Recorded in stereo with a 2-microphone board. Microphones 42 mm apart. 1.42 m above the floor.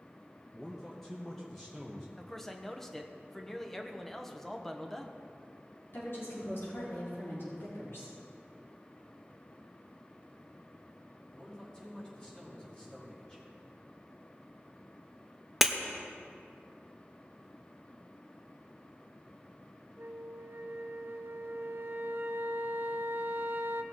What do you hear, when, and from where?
0.5 s a man speaking: 5° left (ahead or behind), 1.0 m
2.2 s a man speaking: 10° left (ahead or behind), 1.0 m
5.9 s a woman speaking: 65° left (ahead or behind), 4 m
11.3 s a man speaking: 20° left (ahead or behind), 3.5 m
15.6 s breaking glass: 5° right (ahead or behind), 0.8 m
20.0 s a flute: 60° right (ahead or behind), 0.6 m